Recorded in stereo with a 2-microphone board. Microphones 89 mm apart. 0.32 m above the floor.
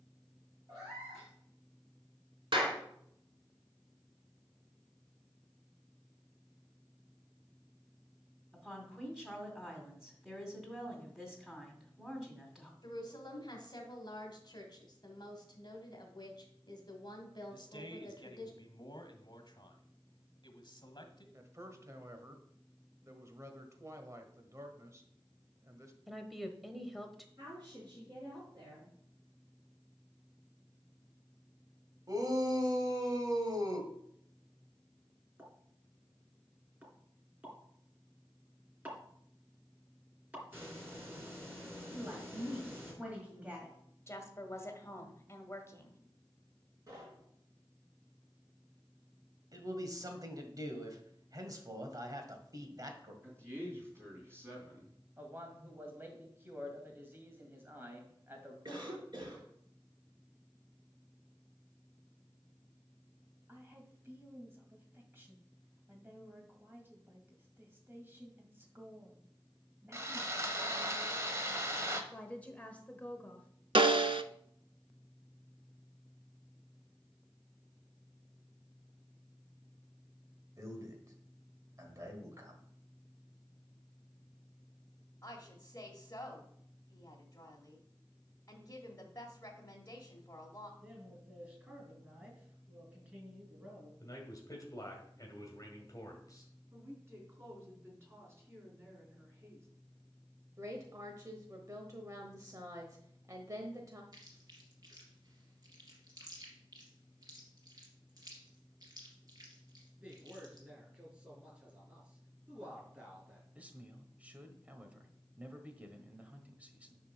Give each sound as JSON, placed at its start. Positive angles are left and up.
{"t": 0.7, "sound": "a cat meowing", "side_deg": -40, "distance_m": 6.0}
{"t": 2.5, "sound": "a clap", "side_deg": -60, "distance_m": 3.5}
{"t": 8.5, "sound": "a woman speaking", "side_deg": -5, "distance_m": 2.0}
{"t": 12.8, "sound": "a woman speaking", "side_deg": 55, "distance_m": 1.7}
{"t": 17.5, "sound": "a man speaking", "side_deg": 55, "distance_m": 1.6}
{"t": 21.3, "sound": "a man speaking", "side_deg": -35, "distance_m": 1.3}
{"t": 26.1, "sound": "a woman speaking", "side_deg": 0, "distance_m": 1.2}
{"t": 27.4, "sound": "a woman speaking", "side_deg": -45, "distance_m": 5.5}
{"t": 32.1, "sound": "a shout", "side_deg": -45, "distance_m": 1.6}
{"t": 35.4, "sound": "a pop", "side_deg": -15, "distance_m": 2.5}
{"t": 40.5, "sound": "a hiss", "side_deg": -20, "distance_m": 4.0}
{"t": 41.9, "sound": "a woman speaking", "side_deg": -15, "distance_m": 2.0}
{"t": 44.1, "sound": "a woman speaking", "side_deg": 30, "distance_m": 1.4}
{"t": 46.9, "sound": "knocking", "side_deg": -40, "distance_m": 4.0}
{"t": 49.5, "sound": "a man speaking", "side_deg": -40, "distance_m": 1.6}
{"t": 53.2, "sound": "a man speaking", "side_deg": -25, "distance_m": 3.0}
{"t": 55.2, "sound": "a man speaking", "side_deg": -25, "distance_m": 2.0}
{"t": 58.6, "sound": "a cough", "side_deg": -45, "distance_m": 5.0}
{"t": 63.5, "sound": "a woman speaking", "side_deg": -25, "distance_m": 2.0}
{"t": 69.9, "sound": "sawing", "side_deg": -30, "distance_m": 1.1}
{"t": 72.1, "sound": "a woman speaking", "side_deg": 15, "distance_m": 1.0}
{"t": 73.8, "sound": "a snare drum", "side_deg": -80, "distance_m": 0.6}
{"t": 80.6, "sound": "a man speaking", "side_deg": -35, "distance_m": 1.7}
{"t": 85.2, "sound": "a woman speaking", "side_deg": 35, "distance_m": 1.3}
{"t": 90.8, "sound": "a man speaking", "side_deg": -15, "distance_m": 4.5}
{"t": 94.0, "sound": "a man speaking", "side_deg": 40, "distance_m": 1.9}
{"t": 96.7, "sound": "a woman speaking", "side_deg": -25, "distance_m": 3.5}
{"t": 100.6, "sound": "a woman speaking", "side_deg": -35, "distance_m": 1.1}
{"t": 104.1, "sound": "chewing", "side_deg": -45, "distance_m": 3.5}
{"t": 110.0, "sound": "a man speaking", "side_deg": -15, "distance_m": 4.5}
{"t": 113.5, "sound": "a man speaking", "side_deg": -15, "distance_m": 1.2}